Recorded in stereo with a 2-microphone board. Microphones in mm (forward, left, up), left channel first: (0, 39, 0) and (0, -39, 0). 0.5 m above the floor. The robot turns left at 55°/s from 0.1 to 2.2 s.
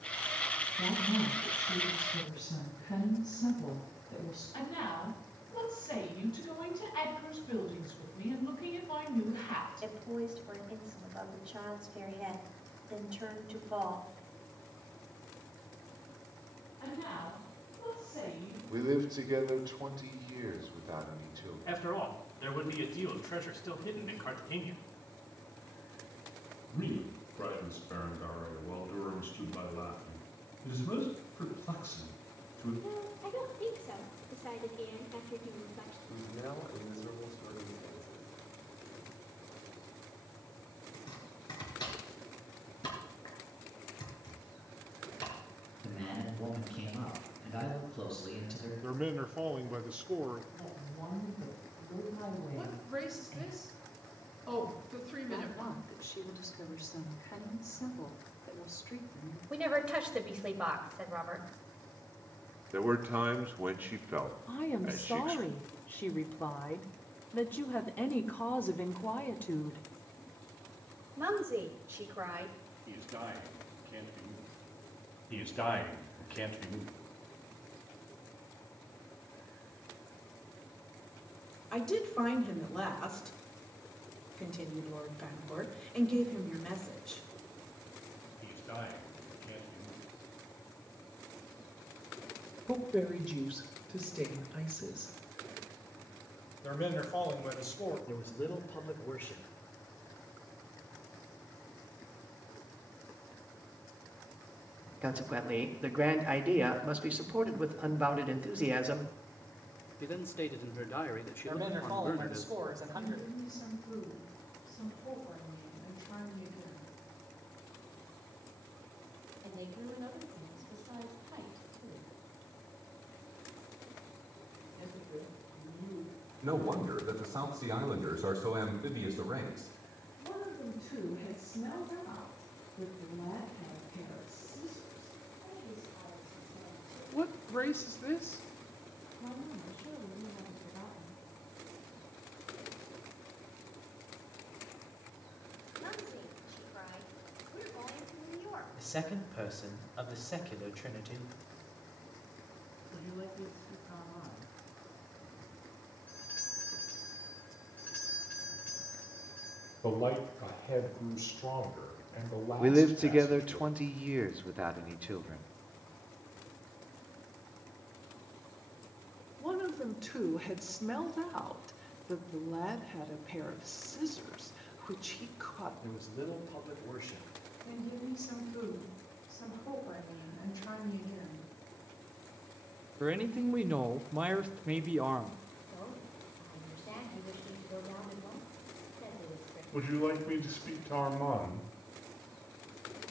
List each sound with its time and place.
0.8 s a woman speaking: 170° right, 8.5 m; by 4.4 s 110° left, 8.5 m
4.5 s a woman speaking: 80° left, 7 m
9.8 s a woman speaking: 15° right (ahead or behind), 3 m
16.8 s a woman speaking: 75° left (ahead or behind), 7 m
18.7 s a man speaking: 65° right (ahead or behind), 1.6 m
21.6 s a man speaking: 55° left (ahead or behind), 3.5 m
26.7 s a man speaking: 45° left (ahead or behind), 8.5 m
32.8 s a woman speaking: 30° left (ahead or behind), 1.4 m
36.1 s a man speaking: 60° left (ahead or behind), 2.5 m
40.9 s chopping: 80° left, 3 m
45.8 s a man speaking: 10° left (ahead or behind), 5.5 m
48.8 s a man speaking: 15° right (ahead or behind), 0.7 m
50.5 s a woman speaking: 25° left (ahead or behind), 7 m
52.5 s a woman speaking: 5° right (ahead or behind), 5.5 m
55.3 s a woman speaking: 45° left (ahead or behind), 1.7 m
59.5 s a woman speaking: 15° right (ahead or behind), 2 m
62.7 s a man speaking: 25° right (ahead or behind), 1.0 m
64.5 s a woman speaking: 25° left (ahead or behind), 0.9 m
71.2 s a woman speaking: 35° right (ahead or behind), 1.9 m
72.8 s a man speaking: 35° right (ahead or behind), 4 m
75.3 s a man speaking: 20° left (ahead or behind), 3 m
81.7 s a woman speaking: 10° left (ahead or behind), 2.5 m
88.4 s a man speaking: 30° left (ahead or behind), 6 m
92.7 s a woman speaking: centre (ahead or behind), 1.4 m
96.6 s a man speaking: 50° left (ahead or behind), 3 m
98.1 s a man speaking: 30° left (ahead or behind), 1.3 m
105.0 s a man speaking: 20° right (ahead or behind), 1.5 m
110.0 s a man speaking: 30° left (ahead or behind), 0.9 m
111.5 s a man speaking: 55° right (ahead or behind), 3 m
112.9 s a woman speaking: 65° left (ahead or behind), 9 m
119.4 s a woman speaking: 60° right (ahead or behind), 2.5 m
124.7 s a woman speaking: 75° left (ahead or behind), 7 m
126.4 s a man speaking: 55° right (ahead or behind), 3 m
130.2 s a woman speaking: 60° left (ahead or behind), 7 m
135.4 s a woman speaking: 50° left (ahead or behind), 9 m
137.1 s a woman speaking: 30° left (ahead or behind), 0.8 m
139.2 s a woman speaking: 30° left (ahead or behind), 7 m
145.8 s a woman speaking: 60° left (ahead or behind), 3 m
148.8 s a man speaking: centre (ahead or behind), 2 m
152.9 s a man speaking: 35° left (ahead or behind), 6.5 m
156.1 s a doorbell: 20° left (ahead or behind), 5 m
159.8 s a man speaking: 60° left (ahead or behind), 3 m
162.6 s a man speaking: 20° right (ahead or behind), 0.7 m
169.4 s a woman speaking: centre (ahead or behind), 1.1 m
175.8 s a man speaking: 55° left (ahead or behind), 2.5 m
177.7 s a woman speaking: 65° left (ahead or behind), 5.5 m
183.0 s a man speaking: 15° right (ahead or behind), 0.7 m
185.7 s a woman speaking: 45° left (ahead or behind), 2.0 m
189.7 s a man speaking: 25° left (ahead or behind), 2.5 m